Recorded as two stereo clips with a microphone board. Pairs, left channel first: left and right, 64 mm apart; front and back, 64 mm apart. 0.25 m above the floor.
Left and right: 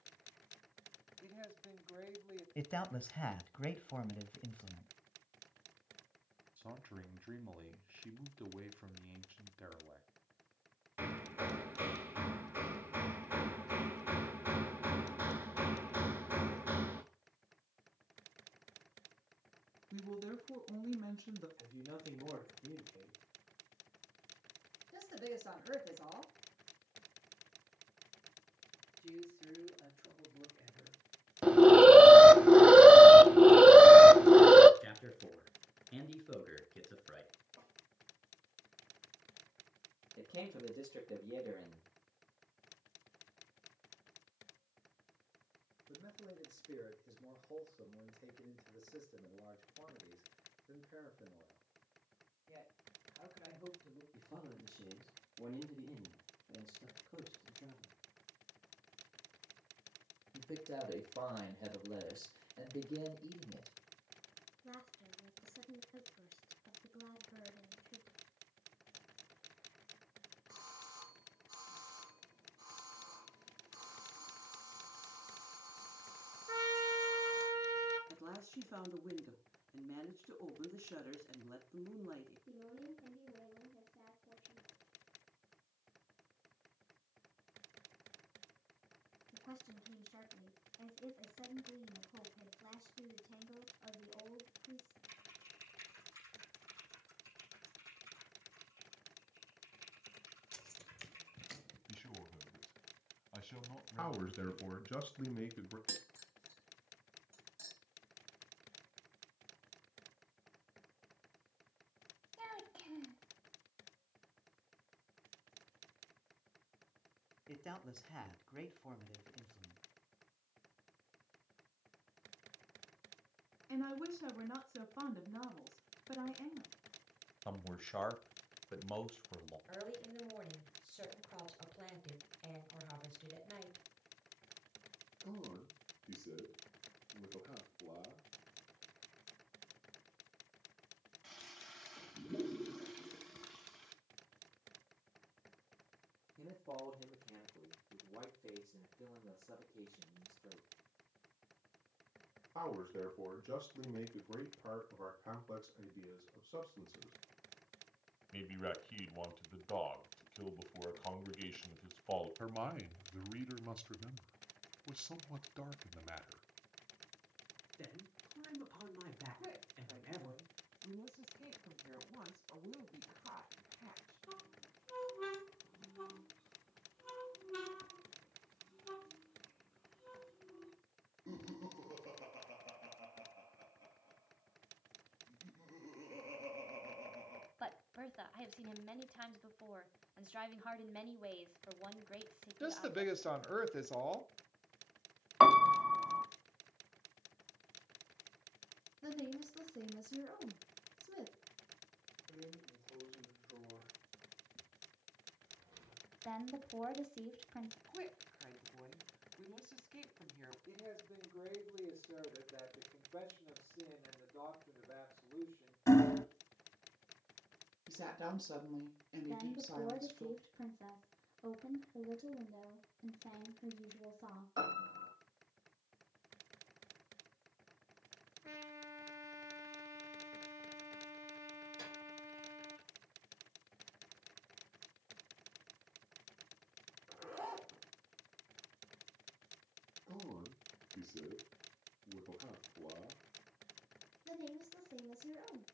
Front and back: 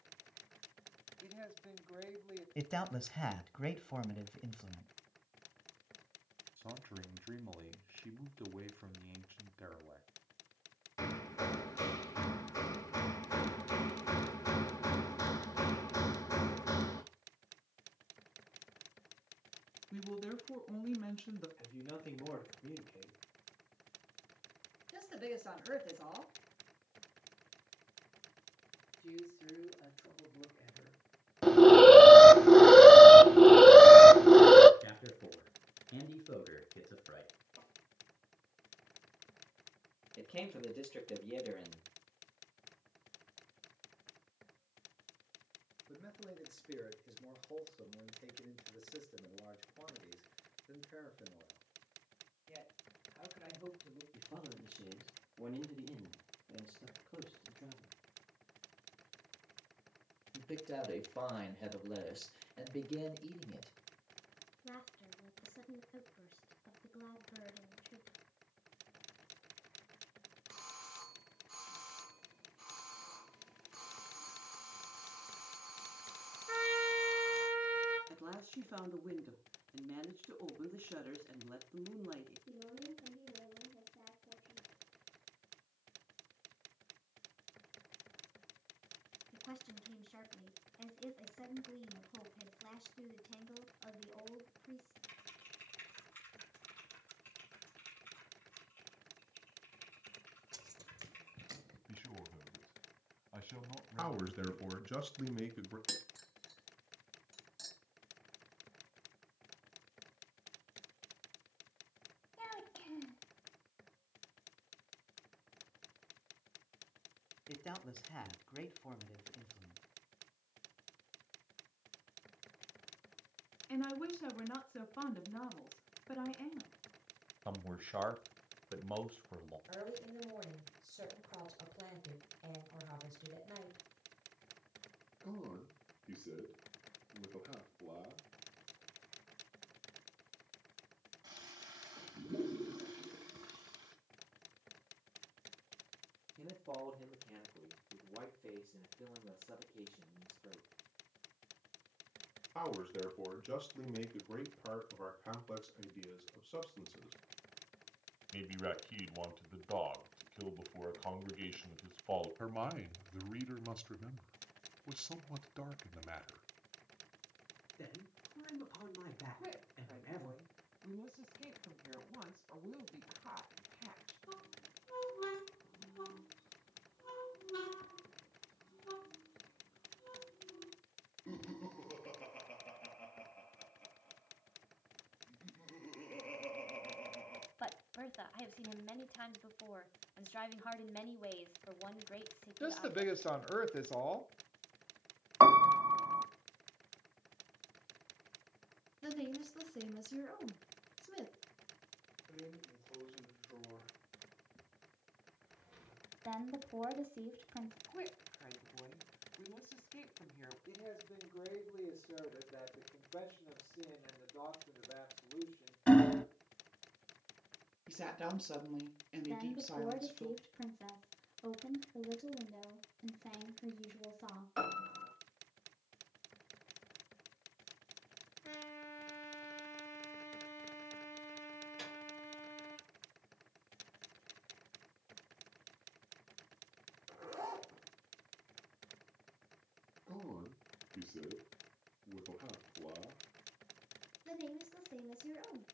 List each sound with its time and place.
1.2 s a man speaking: 125° right, 1.2 m
2.5 s a man speaking: 55° left, 1.0 m
6.6 s a man speaking: 140° right, 1.2 m
11.0 s hammering: 35° right, 0.9 m
19.9 s a woman speaking: 75° right, 2.5 m
21.6 s a man speaking: 60° right, 7 m
24.9 s a woman speaking: 105° right, 3.5 m
29.0 s a man speaking: 40° right, 5 m
31.4 s an alarm: 65° right, 0.6 m
34.8 s a man speaking: 5° left, 3.5 m
37.6 s a snare drum: 50° right, 9 m
40.2 s a man speaking: 70° right, 4.5 m
45.9 s a man speaking: 95° right, 4.5 m
52.5 s a man speaking: 110° right, 5.5 m
54.1 s a man speaking: 120° right, 6.5 m
60.3 s a man speaking: 90° right, 5 m
64.6 s a woman speaking: 55° right, 2.5 m
70.5 s a doorbell: 100° right, 6 m
76.5 s a trumpet: 115° right, 2.0 m
78.1 s a woman speaking: 130° right, 2.5 m
82.5 s a woman speaking: 145° right, 3.5 m
89.3 s a woman speaking: 90° right, 2.5 m
95.1 s typing on a keyboard: 55° right, 8 m
100.5 s footsteps: 170° left, 0.7 m; by 101.8 s 175° right, 2.0 m
101.9 s a man speaking: 170° left, 1.7 m
104.0 s a man speaking: 95° left, 1.4 m
105.9 s tapping: 85° right, 1.8 m
112.4 s a child speaking: 35° right, 1.0 m
117.5 s a man speaking: 35° right, 1.5 m
123.7 s a woman speaking: 60° right, 2.5 m
127.5 s a man speaking: 150° left, 1.0 m
129.7 s a woman speaking: 165° right, 4.5 m
135.2 s a man speaking: 110° right, 5.5 m
141.2 s a toilet flushing: 175° right, 3.5 m
146.4 s a man speaking: 115° right, 6 m
152.6 s a man speaking: 85° right, 5.5 m
158.3 s a man speaking: 160° left, 1.4 m
162.4 s a man speaking: 125° right, 0.9 m
167.8 s a woman speaking: 30° right, 4.5 m
169.3 s a woman speaking: 110° right, 7 m
174.3 s a squeak: 10° left, 2.5 m
181.3 s laughter: 60° right, 4 m
187.6 s a woman speaking: 35° right, 1.2 m
192.6 s a woman speaking: 15° right, 0.9 m
195.4 s a piano: 165° right, 0.7 m
199.0 s a woman speaking: 90° right, 3 m
202.3 s a drawer: 100° right, 6.5 m
206.2 s a woman speaking: 155° right, 1.2 m
207.9 s a woman speaking: 30° right, 1.8 m
210.7 s a man speaking: 45° right, 8.5 m
215.9 s hammering: 65° left, 0.7 m
217.9 s a woman speaking: 105° right, 4 m
219.3 s a woman speaking: 90° right, 4.5 m
224.6 s a piano: 90° right, 4.5 m
228.4 s a trumpet: 45° right, 1.3 m
231.8 s a microwave: 90° right, 5 m
237.1 s a zipper: 150° right, 2.5 m
240.1 s a man speaking: 110° right, 5 m
244.2 s a woman speaking: 105° right, 4.5 m